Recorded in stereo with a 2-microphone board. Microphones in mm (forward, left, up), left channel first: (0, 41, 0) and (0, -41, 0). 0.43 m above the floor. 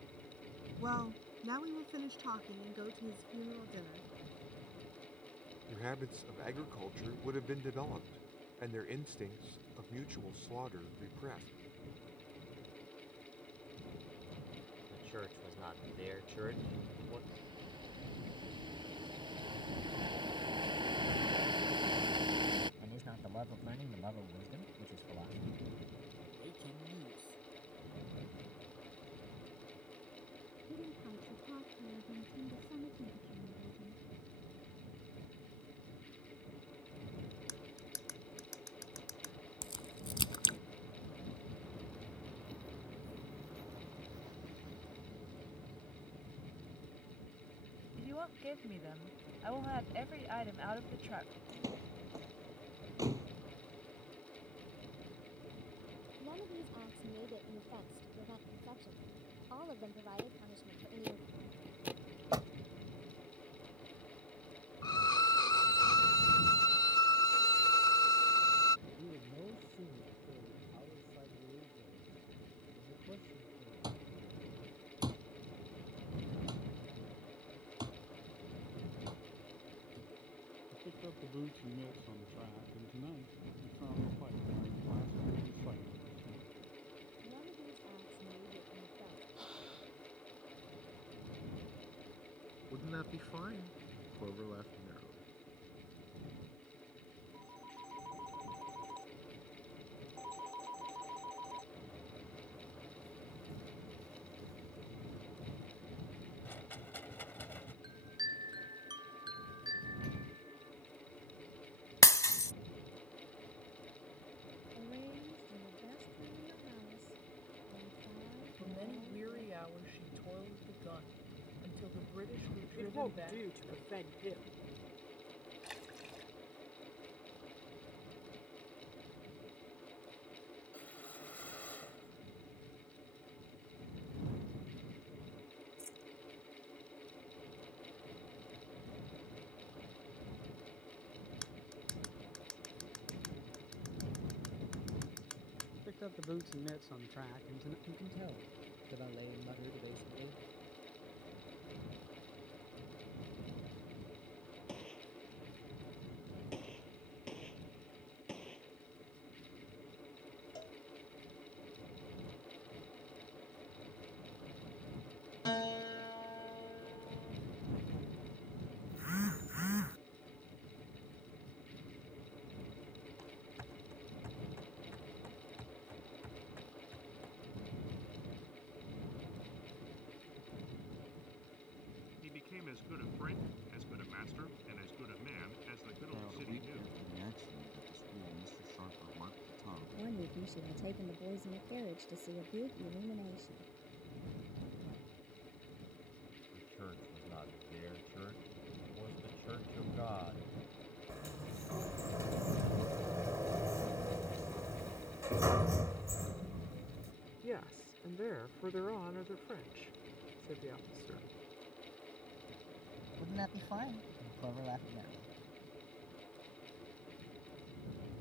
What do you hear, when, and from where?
0.8 s a woman speaking: 55° right (ahead or behind); by 4.0 s 65° right (ahead or behind)
5.7 s a man speaking: 15° right (ahead or behind)
14.9 s a man speaking: 15° right (ahead or behind)
17.3 s a bird: 75° right (ahead or behind)
22.8 s a man speaking: 35° right (ahead or behind)
26.3 s a man speaking: 70° right (ahead or behind)
30.7 s a woman speaking: 15° right (ahead or behind)
37.5 s cutlery clinking: 45° left (ahead or behind)
39.6 s a crack: 90° left
41.6 s footsteps: 5° left (ahead or behind); by 46.8 s 80° right
48.0 s a woman speaking: 15° right (ahead or behind)
51.5 s a door slam: 45° right (ahead or behind)
56.2 s a woman speaking: 55° right (ahead or behind)
60.2 s ticking: 25° right (ahead or behind)
62.3 s a door slam: 55° right (ahead or behind)
64.8 s a violin: 60° left (ahead or behind)
68.9 s a man speaking: 30° right (ahead or behind)
73.8 s an alarm clock: 60° right (ahead or behind)
80.7 s a man speaking: 20° right (ahead or behind)
87.2 s a woman speaking: 70° right (ahead or behind)
89.3 s breathing: 10° right (ahead or behind)
92.7 s a man speaking: centre (ahead or behind)
97.3 s a phone ringing: 35° right (ahead or behind)
101.7 s footsteps: 50° right (ahead or behind); by 106.3 s 45° right (ahead or behind)
106.5 s a rattle: 25° left (ahead or behind)
107.8 s a chime: 65° right (ahead or behind)
112.0 s breaking glass: 40° left (ahead or behind)
114.8 s a woman speaking: 35° right (ahead or behind)
118.6 s a woman speaking: 20° right (ahead or behind)
122.8 s a woman speaking: 25° left (ahead or behind)
125.6 s a splash: 5° right (ahead or behind)
130.7 s a whoosh: 20° left (ahead or behind)
135.8 s a dropped coin: 35° right (ahead or behind)
141.4 s cutlery clinking: 10° left (ahead or behind)
145.7 s a man speaking: 5° right (ahead or behind)
147.9 s a man speaking: 80° right
154.7 s a gunshot: 10° left (ahead or behind)
160.6 s a cowbell: 70° left (ahead or behind)
165.4 s a piano: 65° left (ahead or behind)
168.9 s a phone buzzing: 30° right (ahead or behind)
173.2 s running footsteps: 35° right (ahead or behind); by 177.3 s 20° right (ahead or behind)
182.2 s a man speaking: 10° right (ahead or behind)
186.1 s a man speaking: 55° right (ahead or behind)
190.0 s a woman speaking: 45° right (ahead or behind)
196.5 s a man speaking: 25° left (ahead or behind)
201.1 s a sliding door: 40° right (ahead or behind)
207.4 s a woman speaking: 15° left (ahead or behind)
213.2 s a man speaking: 65° right (ahead or behind)